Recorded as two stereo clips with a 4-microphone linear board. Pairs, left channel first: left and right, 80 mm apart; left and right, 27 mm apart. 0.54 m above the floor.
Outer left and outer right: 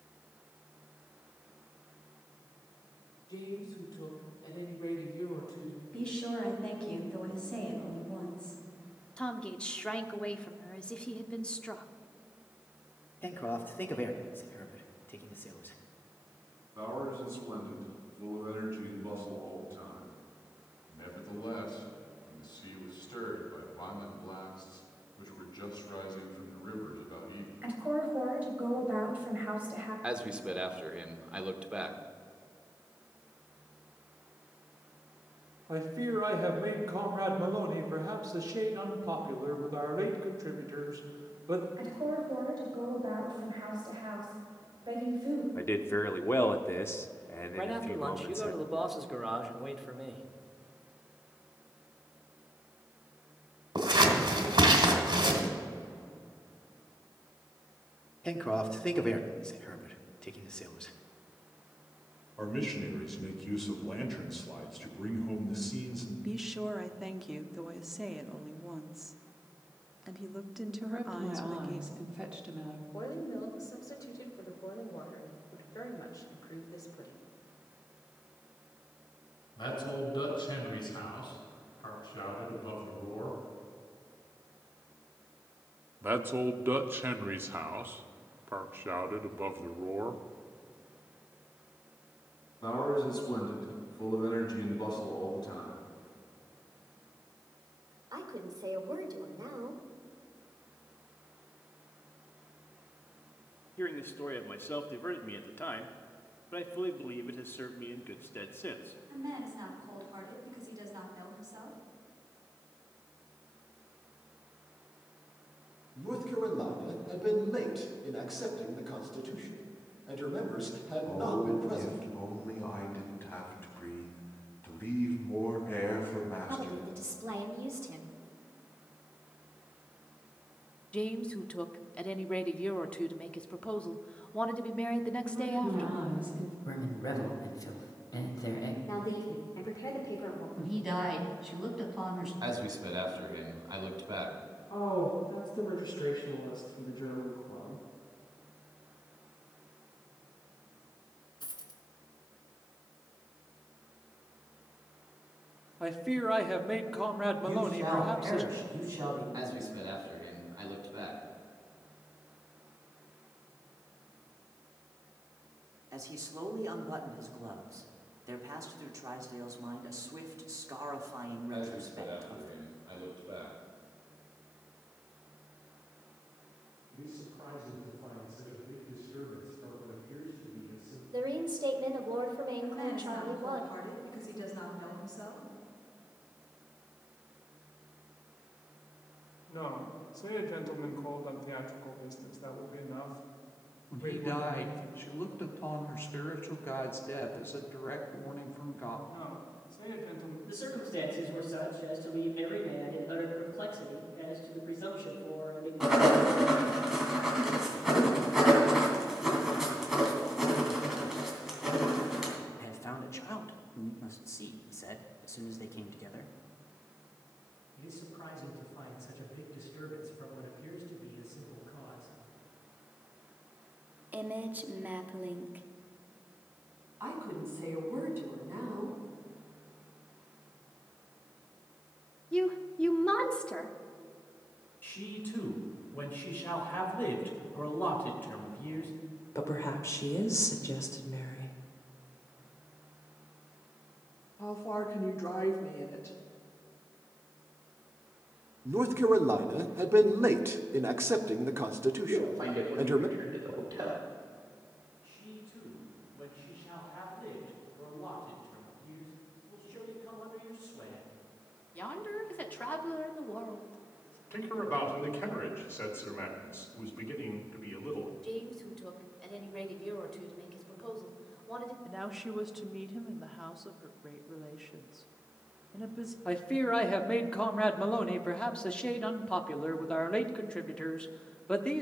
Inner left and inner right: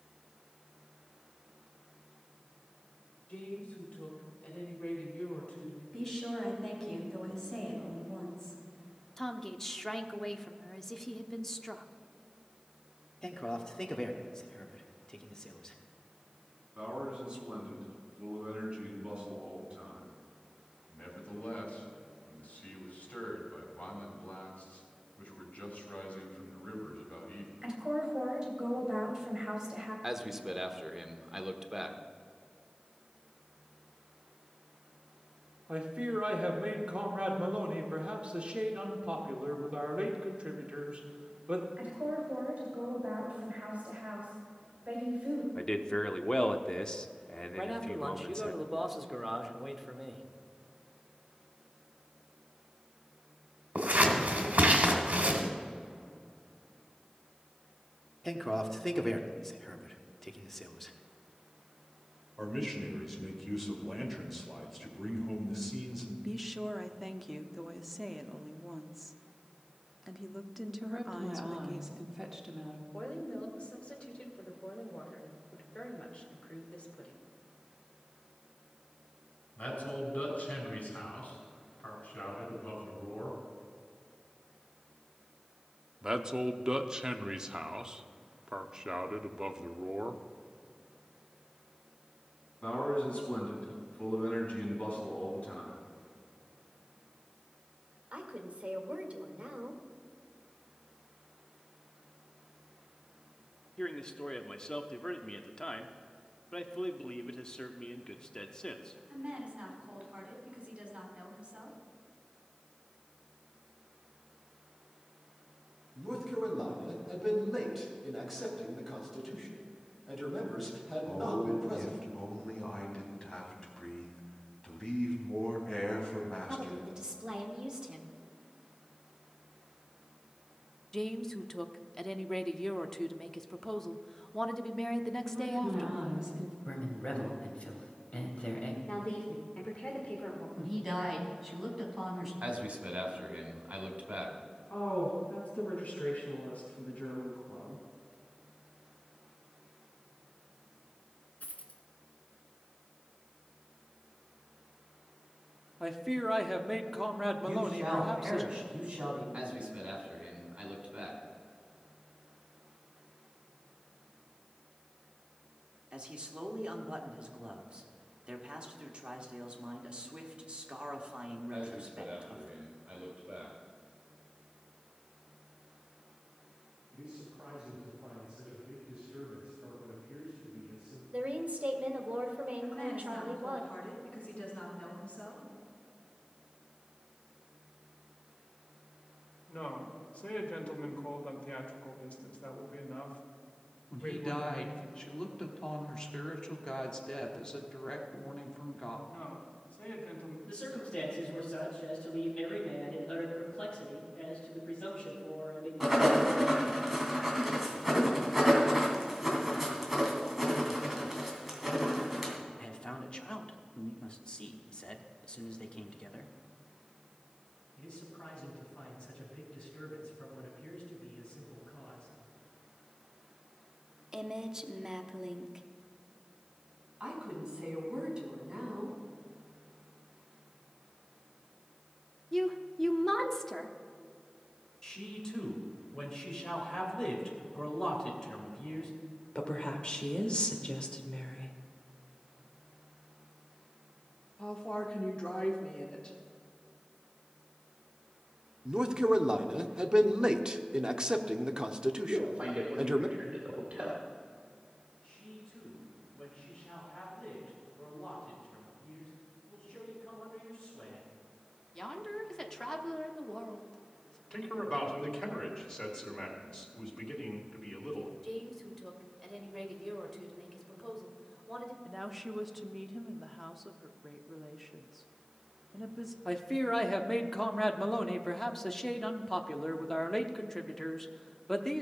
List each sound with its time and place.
3.3 s a woman speaking: 60° left (ahead or behind), 2.5 m
5.9 s a woman speaking: 10° left (ahead or behind), 4 m
9.2 s a woman speaking: 15° left (ahead or behind), 0.8 m
13.2 s a man speaking: 30° left (ahead or behind), 1.3 m
16.8 s a man speaking: 35° right (ahead or behind), 5 m
20.9 s a man speaking: 70° left (ahead or behind), 3.5 m
27.6 s a woman speaking: 20° right (ahead or behind), 3.5 m
30.0 s a man speaking: 10° right (ahead or behind), 1.0 m
35.7 s a man speaking: 50° right (ahead or behind), 1.3 m
41.8 s a woman speaking: 60° right (ahead or behind), 2.5 m
45.5 s a man speaking: 30° left (ahead or behind), 0.8 m
47.6 s a man speaking: 5° right (ahead or behind), 1.1 m
53.8 s scissors: 75° right (ahead or behind), 2.0 m
58.2 s a man speaking: 10° left (ahead or behind), 1.0 m
62.4 s a man speaking: centre (ahead or behind), 2.5 m
66.2 s a woman speaking: 5° right (ahead or behind), 0.7 m
70.8 s a woman speaking: 10° right (ahead or behind), 1.4 m
72.9 s a woman speaking: 50° left (ahead or behind), 2.0 m
79.6 s a man speaking: 70° left (ahead or behind), 4.5 m
86.0 s a man speaking: 25° right (ahead or behind), 0.7 m
92.6 s a man speaking: 60° left (ahead or behind), 4 m
98.1 s a woman speaking: 55° right (ahead or behind), 2 m
103.8 s a man speaking: 30° left (ahead or behind), 0.7 m
109.1 s a woman speaking: 50° right (ahead or behind), 3.5 m
116.0 s a man speaking: centre (ahead or behind), 3 m
121.0 s a man speaking: 25° left (ahead or behind), 3.5 m
126.5 s a woman speaking: 30° right (ahead or behind), 1.2 m
130.9 s a woman speaking: 15° left (ahead or behind), 0.6 m
135.2 s a woman speaking: 20° right (ahead or behind), 4 m
136.7 s a man speaking: 50° left (ahead or behind), 2.5 m
138.9 s a woman speaking: 50° left (ahead or behind), 1.8 m
140.6 s a woman speaking: 5° right (ahead or behind), 4 m
142.4 s a man speaking: 60° right (ahead or behind), 2 m
144.7 s a woman speaking: 75° left (ahead or behind), 3.5 m
151.4 s a dropped coin: 85° left, 2 m
155.8 s a man speaking: centre (ahead or behind), 0.8 m
157.4 s a man speaking: 35° right (ahead or behind), 5 m
159.3 s a man speaking: 45° right (ahead or behind), 4 m
165.9 s a man speaking: 45° right (ahead or behind), 1.5 m
171.5 s a man speaking: 50° right (ahead or behind), 3 m
176.9 s a man speaking: 35° right (ahead or behind), 3.5 m
181.1 s a woman speaking: 65° right (ahead or behind), 1.6 m
182.6 s a woman speaking: 50° left (ahead or behind), 5 m
189.5 s a woman speaking: 60° left (ahead or behind), 2 m
193.9 s a woman speaking: 30° left (ahead or behind), 1.4 m
199.1 s a woman speaking: 70° left (ahead or behind), 3.5 m
200.5 s a man speaking: 30° left (ahead or behind), 3.5 m
205.8 s writing: 5° right (ahead or behind), 3 m
212.6 s a man speaking: 40° left (ahead or behind), 1.1 m
217.8 s a man speaking: 35° left (ahead or behind), 4.5 m
224.1 s a woman speaking: 20° right (ahead or behind), 0.7 m
227.0 s a woman speaking: 30° right (ahead or behind), 4.5 m
232.3 s a woman speaking: 15° left (ahead or behind), 0.8 m
234.8 s a man speaking: 25° left (ahead or behind), 3 m
239.3 s a woman speaking: 40° left (ahead or behind), 1.5 m
244.4 s a woman speaking: 35° left (ahead or behind), 1.2 m
248.7 s a man speaking: 30° right (ahead or behind), 0.9 m
252.1 s a man speaking: 50° right (ahead or behind), 2 m
255.0 s a man speaking: 15° left (ahead or behind), 3.5 m
261.7 s a woman speaking: 25° left (ahead or behind), 1.1 m
264.3 s a man speaking: 35° left (ahead or behind), 1.8 m
268.2 s a woman speaking: 5° left (ahead or behind), 2.0 m
271.9 s a woman speaking: centre (ahead or behind), 0.7 m
276.2 s a man speaking: 15° left (ahead or behind), 0.8 m